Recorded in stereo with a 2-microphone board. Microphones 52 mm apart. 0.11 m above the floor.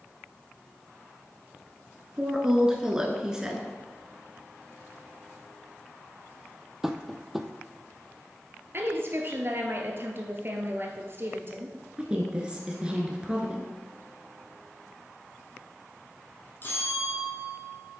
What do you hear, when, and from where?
2.2 s a woman speaking: 10° right (ahead or behind), 1.3 m
6.8 s tapping: 5° right (ahead or behind), 0.7 m
8.7 s a woman speaking: 45° right (ahead or behind), 1.7 m
12.0 s a woman speaking: 15° right (ahead or behind), 1.3 m
16.6 s a bell: 40° left (ahead or behind), 2 m